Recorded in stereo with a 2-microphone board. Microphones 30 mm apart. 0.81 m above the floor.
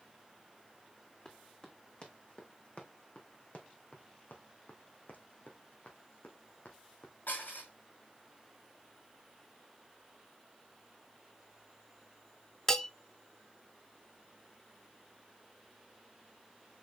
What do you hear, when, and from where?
1.2 s running footsteps: 25° left (ahead or behind), 3 m; by 7.2 s 70° left (ahead or behind), 3 m
7.3 s dishes clattering: 85° left, 5 m
12.7 s a bell: 20° left (ahead or behind), 0.9 m